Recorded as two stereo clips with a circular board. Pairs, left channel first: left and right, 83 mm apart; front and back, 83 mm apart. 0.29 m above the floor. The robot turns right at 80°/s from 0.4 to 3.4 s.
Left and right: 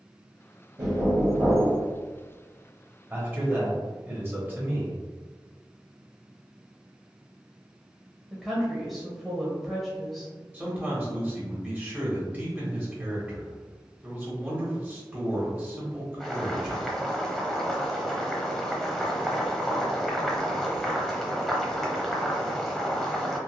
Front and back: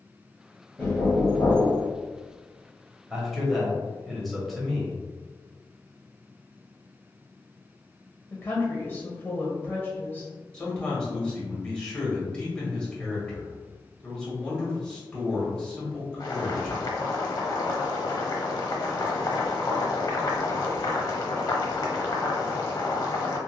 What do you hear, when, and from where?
0.8 s knocking: 65° right, 1.4 m; by 1.8 s 20° left, 1.4 m
3.1 s a man speaking: 115° right, 0.9 m; by 5.0 s 90° right, 0.9 m
8.3 s a woman speaking: straight ahead, 1.0 m
10.5 s a man speaking: 65° right, 1.2 m
16.2 s boiling: straight ahead, 0.8 m